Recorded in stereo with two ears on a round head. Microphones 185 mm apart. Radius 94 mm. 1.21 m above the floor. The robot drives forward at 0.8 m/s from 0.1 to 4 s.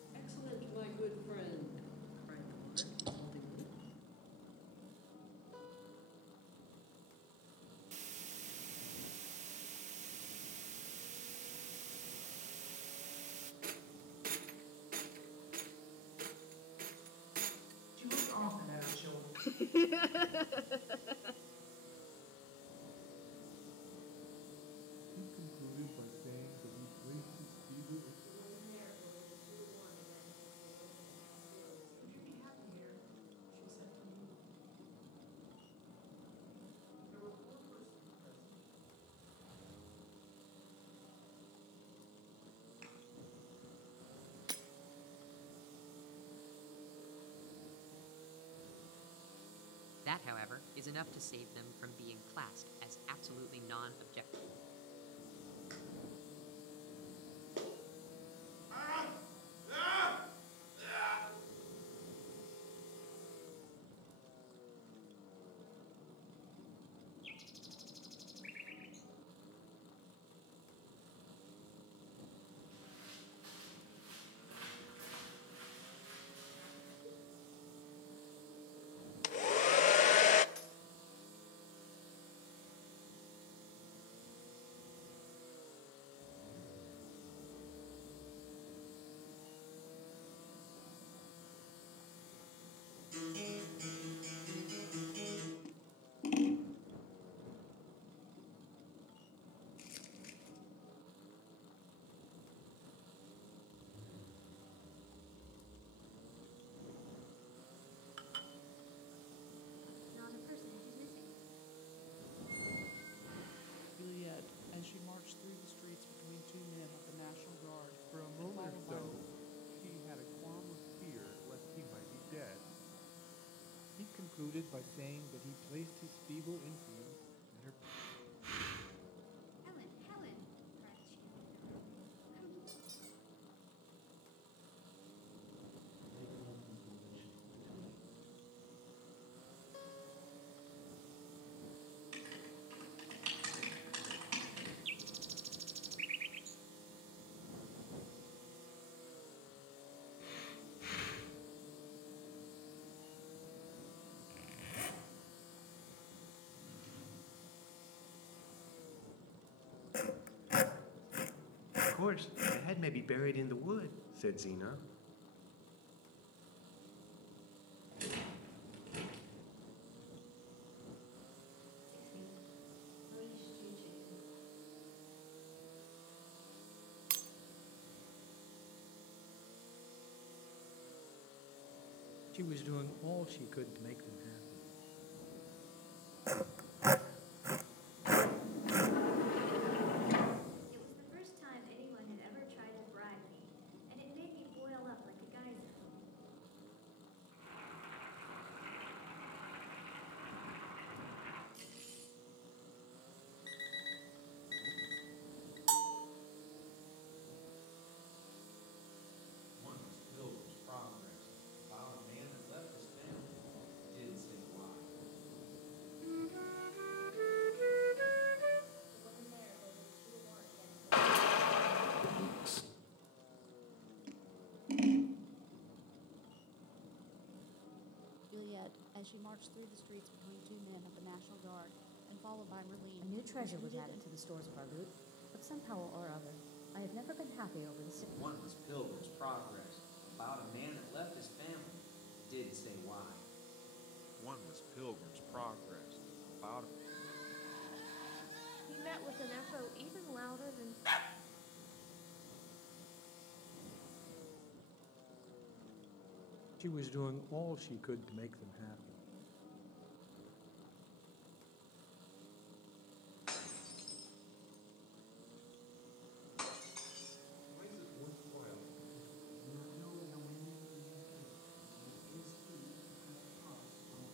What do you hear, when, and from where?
0.1 s a woman speaking: 35° left (ahead or behind), 4.5 m; by 3.7 s 70° left (ahead or behind), 2.5 m
2.8 s a gunshot: 20° right (ahead or behind), 0.5 m
5.5 s a guitar: 5° right (ahead or behind), 2.5 m
7.9 s a hiss: 35° right (ahead or behind), 0.8 m
13.6 s a rattle: 40° right (ahead or behind), 0.8 m
18.0 s a woman speaking: 65° right (ahead or behind), 6.5 m
19.4 s laughter: 15° left (ahead or behind), 0.5 m
25.1 s a man speaking: 70° right (ahead or behind), 1.1 m
28.2 s a woman speaking: 85° right, 4 m
32.0 s a man speaking: 85° right, 5.5 m
37.1 s a woman speaking: 15° right (ahead or behind), 7.5 m
38.7 s a whoosh: centre (ahead or behind), 4.5 m
42.8 s a thud: 45° right (ahead or behind), 4 m
44.5 s breaking glass: 20° right (ahead or behind), 0.9 m
50.0 s a man speaking: 80° right, 0.6 m
54.3 s a clap: 65° right (ahead or behind), 2.5 m
58.7 s a scream: 75° right (ahead or behind), 5 m
61.3 s a phone ringing: 75° right (ahead or behind), 1.1 m
67.2 s a bird: centre (ahead or behind), 2 m
72.7 s footsteps: 80° right, 8 m; by 76.9 s 55° right (ahead or behind), 6 m
77.0 s a cowbell: 45° right (ahead or behind), 2.5 m
79.2 s a hair dryer: 35° left (ahead or behind), 0.5 m
80.5 s a dropped coin: 5° left (ahead or behind), 3.5 m
86.2 s a zipper: 55° left (ahead or behind), 1.3 m
93.1 s a guitar: 45° right (ahead or behind), 9.5 m
95.7 s scissors: 35° left (ahead or behind), 1.0 m
99.8 s crumpling: 45° left (ahead or behind), 2 m
103.7 s a zipper: 55° right (ahead or behind), 2.0 m
108.2 s dishes clattering: 55° right (ahead or behind), 1.2 m
110.1 s a woman speaking: 65° right (ahead or behind), 2.5 m
112.5 s a squeak: 85° right, 7.5 m
114.0 s a woman speaking: 30° left (ahead or behind), 0.8 m
118.1 s a man speaking: 5° right (ahead or behind), 0.6 m
124.0 s a man speaking: 5° right (ahead or behind), 0.6 m
127.8 s breathing: 70° right (ahead or behind), 1.5 m
129.6 s a woman speaking: 85° left, 2.5 m
132.7 s a squeak: 15° right (ahead or behind), 2 m
136.1 s a man speaking: 25° right (ahead or behind), 7.5 m
139.7 s a guitar: 40° left (ahead or behind), 1.1 m
142.1 s writing: 80° right, 7 m
144.8 s a bird: 30° right (ahead or behind), 0.7 m
150.2 s breathing: 45° left (ahead or behind), 1.7 m
154.3 s a zipper: 45° left (ahead or behind), 2.5 m
156.5 s a drawer: 60° right (ahead or behind), 6.5 m
159.9 s sawing: 45° left (ahead or behind), 1.1 m
161.8 s a man speaking: 75° left (ahead or behind), 1.5 m
167.9 s a rattle: 45° right (ahead or behind), 5 m
171.9 s a woman speaking: 75° right (ahead or behind), 6.5 m
177.1 s breaking glass: 40° right (ahead or behind), 0.6 m
182.3 s a man speaking: 55° left (ahead or behind), 0.8 m
186.3 s sawing: 15° right (ahead or behind), 0.6 m
188.1 s a sliding door: 50° left (ahead or behind), 4.5 m
190.7 s a woman speaking: 55° right (ahead or behind), 4 m
197.3 s boiling: 25° right (ahead or behind), 8.5 m
201.5 s cutlery clinking: 40° right (ahead or behind), 8.5 m
203.5 s an alarm clock: 20° left (ahead or behind), 1.7 m
205.7 s a bell: 65° right (ahead or behind), 0.8 m
209.6 s a man speaking: 30° right (ahead or behind), 8.5 m
216.0 s a flute: 50° right (ahead or behind), 0.8 m
218.9 s a woman speaking: 20° right (ahead or behind), 6 m
220.9 s a drill: 80° left, 1.4 m
224.1 s scissors: 45° right (ahead or behind), 1.4 m
228.3 s a woman speaking: 20° right (ahead or behind), 0.5 m
233.0 s a woman speaking: 15° right (ahead or behind), 1.1 m
238.2 s a man speaking: 25° left (ahead or behind), 4.5 m
244.2 s a man speaking: centre (ahead or behind), 0.6 m
246.8 s crying: 30° right (ahead or behind), 2.5 m
248.7 s a woman speaking: 5° right (ahead or behind), 1.3 m
250.8 s a dog barking: 20° left (ahead or behind), 1.1 m
256.6 s a man speaking: 15° left (ahead or behind), 0.8 m
263.3 s breaking glass: 5° left (ahead or behind), 5 m
267.5 s a man speaking: 50° left (ahead or behind), 5.5 m
269.2 s a man speaking: 15° right (ahead or behind), 6.5 m